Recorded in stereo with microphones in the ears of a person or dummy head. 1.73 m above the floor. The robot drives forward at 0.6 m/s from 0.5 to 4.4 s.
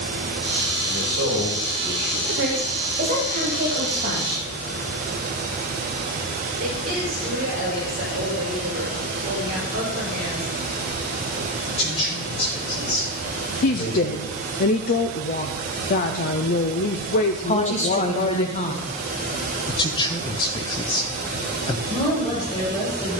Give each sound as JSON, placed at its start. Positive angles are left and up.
{"t": 0.8, "sound": "a man speaking", "side_deg": -50, "distance_m": 7.0}
{"t": 2.2, "sound": "a woman speaking", "side_deg": -60, "distance_m": 2.0}
{"t": 6.6, "sound": "a woman speaking", "side_deg": -40, "distance_m": 5.0}
{"t": 11.7, "sound": "a man speaking", "side_deg": 35, "distance_m": 5.0}
{"t": 13.6, "sound": "a woman speaking", "side_deg": 50, "distance_m": 0.6}
{"t": 17.5, "sound": "a woman speaking", "side_deg": 35, "distance_m": 1.5}
{"t": 19.7, "sound": "a man speaking", "side_deg": 25, "distance_m": 0.6}
{"t": 21.9, "sound": "a woman speaking", "side_deg": 15, "distance_m": 7.0}